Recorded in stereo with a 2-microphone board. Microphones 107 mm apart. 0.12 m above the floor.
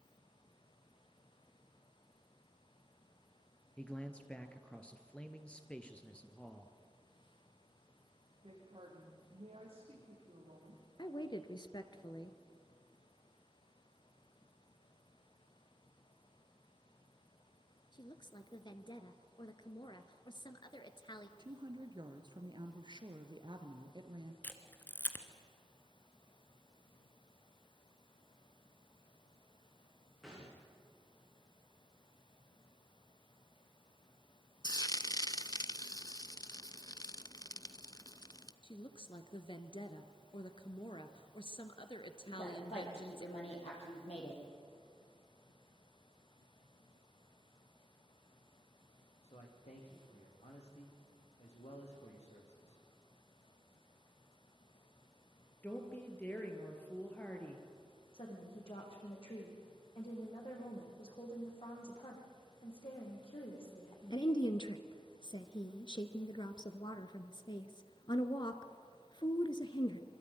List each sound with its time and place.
3.8 s a man speaking: 10° left (ahead or behind), 2.5 m
8.4 s a woman speaking: 60° right (ahead or behind), 8.5 m
11.0 s a woman speaking: 45° left (ahead or behind), 1.6 m
17.9 s a woman speaking: 45° left (ahead or behind), 1.6 m
21.4 s a woman speaking: 45° right (ahead or behind), 2 m
24.4 s a camera shutter: 15° left (ahead or behind), 1.9 m
30.2 s a gunshot: 5° right (ahead or behind), 8.5 m
34.6 s frying: 40° left (ahead or behind), 0.6 m
38.6 s a woman speaking: 50° left (ahead or behind), 1.6 m
42.3 s a woman speaking: 65° left (ahead or behind), 5 m
49.2 s a man speaking: 80° left, 5.5 m
55.6 s a woman speaking: 15° left (ahead or behind), 3 m
58.1 s a woman speaking: 55° left (ahead or behind), 7 m
64.1 s a woman speaking: 45° left (ahead or behind), 1.5 m